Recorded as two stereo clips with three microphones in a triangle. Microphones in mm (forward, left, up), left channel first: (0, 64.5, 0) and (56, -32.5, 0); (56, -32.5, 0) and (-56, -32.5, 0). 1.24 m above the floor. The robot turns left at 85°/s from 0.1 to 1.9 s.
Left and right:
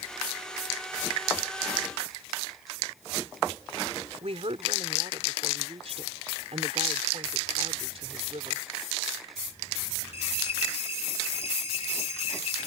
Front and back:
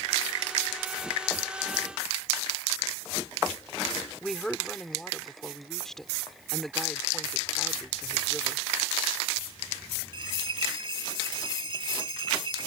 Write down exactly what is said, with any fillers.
We heard running water before we reached it, and the guide pointed proudly to his river.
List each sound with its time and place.
4.2 s a woman speaking: 85° right
10.1 s a bell: 140° left